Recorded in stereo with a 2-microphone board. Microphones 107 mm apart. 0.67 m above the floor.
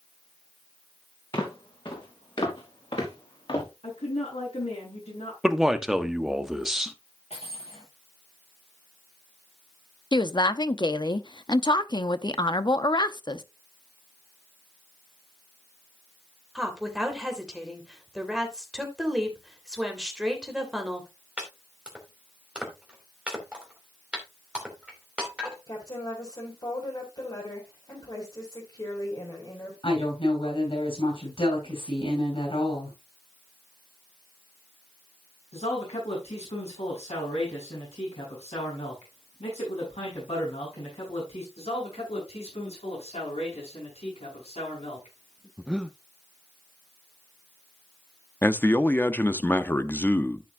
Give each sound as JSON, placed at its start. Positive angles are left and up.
{"t": 1.3, "sound": "footsteps", "side_deg": 50, "distance_m": 3.0}
{"t": 3.8, "sound": "a woman speaking", "side_deg": 85, "distance_m": 8.0}
{"t": 5.4, "sound": "a man speaking", "side_deg": -5, "distance_m": 0.9}
{"t": 7.3, "sound": "cutlery clinking", "side_deg": 75, "distance_m": 8.5}
{"t": 10.1, "sound": "a woman speaking", "side_deg": 45, "distance_m": 0.6}
{"t": 16.6, "sound": "a woman speaking", "side_deg": -5, "distance_m": 2.5}
{"t": 21.4, "sound": "chopping", "side_deg": -10, "distance_m": 3.0}
{"t": 25.7, "sound": "a woman speaking", "side_deg": 40, "distance_m": 3.0}
{"t": 29.8, "sound": "a woman speaking", "side_deg": 55, "distance_m": 8.0}
{"t": 35.5, "sound": "a man speaking", "side_deg": 80, "distance_m": 7.0}
{"t": 41.6, "sound": "a man speaking", "side_deg": 80, "distance_m": 6.0}
{"t": 45.6, "sound": "breathing", "side_deg": -10, "distance_m": 0.8}
{"t": 48.4, "sound": "a man speaking", "side_deg": 20, "distance_m": 0.7}